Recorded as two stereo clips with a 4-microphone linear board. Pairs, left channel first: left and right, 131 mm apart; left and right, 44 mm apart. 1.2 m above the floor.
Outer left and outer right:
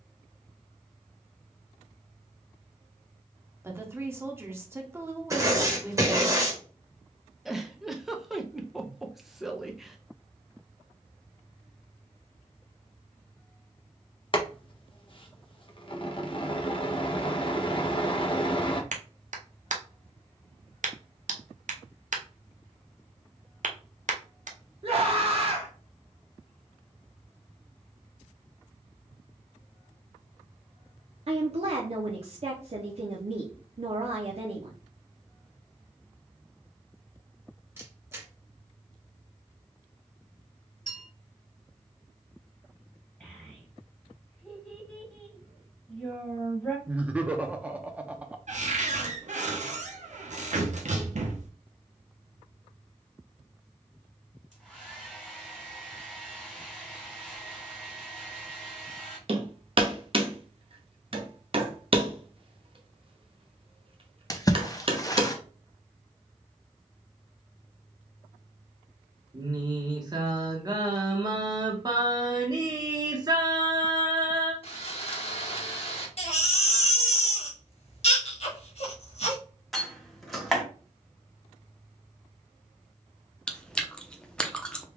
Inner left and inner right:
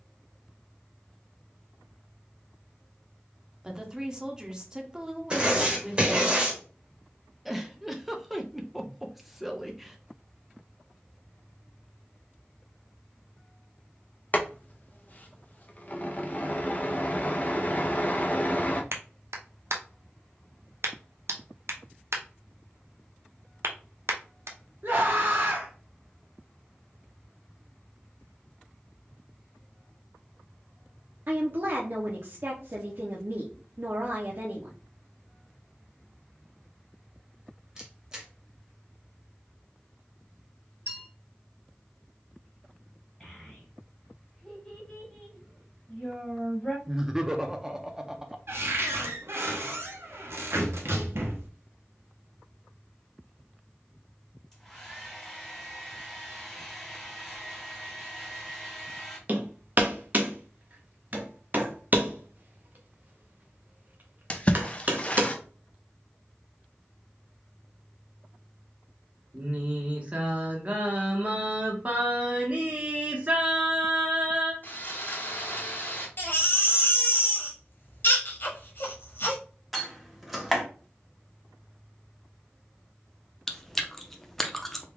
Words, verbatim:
But the three soldiers took the little lady with them. I know, silly. I am glad no one expects anything of me, nor I of anyone. You're right. Ni sa ga ma pa ni sa.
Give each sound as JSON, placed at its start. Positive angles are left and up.
{"t": 3.6, "sound": "a woman speaking", "side_deg": -20, "distance_m": 0.9}
{"t": 5.3, "sound": "writing", "side_deg": -25, "distance_m": 1.0}
{"t": 7.5, "sound": "a giggle", "side_deg": -5, "distance_m": 0.5}
{"t": 14.3, "sound": "boiling", "side_deg": 40, "distance_m": 0.6}
{"t": 18.9, "sound": "a clap", "side_deg": -75, "distance_m": 0.7}
{"t": 24.8, "sound": "a scream", "side_deg": -50, "distance_m": 1.2}
{"t": 31.3, "sound": "a woman speaking", "side_deg": -50, "distance_m": 0.7}
{"t": 37.8, "sound": "a camera shutter", "side_deg": -20, "distance_m": 1.0}
{"t": 40.9, "sound": "a bell", "side_deg": -70, "distance_m": 2.0}
{"t": 43.2, "sound": "a child speaking", "side_deg": 5, "distance_m": 2.0}
{"t": 46.9, "sound": "laughter", "side_deg": -10, "distance_m": 0.6}
{"t": 48.5, "sound": "a cupboard door", "side_deg": -65, "distance_m": 0.8}
{"t": 54.5, "sound": "a hair dryer", "side_deg": 5, "distance_m": 2.5}
{"t": 59.3, "sound": "hammering", "side_deg": -45, "distance_m": 0.7}
{"t": 64.3, "sound": "a splash", "side_deg": 30, "distance_m": 0.5}
{"t": 69.3, "sound": "singing", "side_deg": -30, "distance_m": 0.9}
{"t": 74.6, "sound": "sawing", "side_deg": 50, "distance_m": 1.0}
{"t": 76.2, "sound": "a baby crying", "side_deg": 55, "distance_m": 1.2}
{"t": 79.7, "sound": "a door slam", "side_deg": 0, "distance_m": 1.0}
{"t": 83.5, "sound": "chewing", "side_deg": 5, "distance_m": 0.5}